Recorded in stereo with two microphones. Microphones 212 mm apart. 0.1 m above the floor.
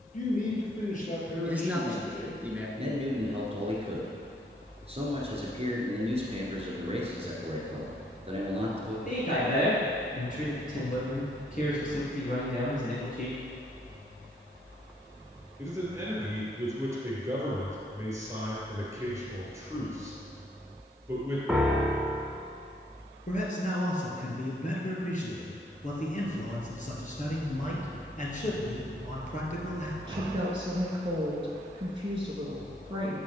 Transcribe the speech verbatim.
It is nothing. The ma- men knew we helped all we could. So much has appeared in the newspapers of the races at Glory Club that I will not devote. Hey, hi there, entreated Tim Whitman, tears of sympathy running down his nickel cheek. It is an enemy with which a government may sign an occasional truce. But with Perhaps that also can be better appreciated what the influence of such a study might and should be on practical act. He felt so then cold, confused a little, afraid.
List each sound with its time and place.
0.1 s a man speaking: 35° left (ahead or behind), 2.5 m
1.4 s a man speaking: 5° right (ahead or behind), 1.1 m
2.8 s a man speaking: 30° right (ahead or behind), 1.6 m
9.1 s a man speaking: 40° left (ahead or behind), 2 m
15.6 s a man speaking: 15° right (ahead or behind), 2 m
21.5 s a piano: centre (ahead or behind), 1.0 m
23.3 s a man speaking: 35° left (ahead or behind), 1.7 m
30.1 s a woman speaking: 25° right (ahead or behind), 1.1 m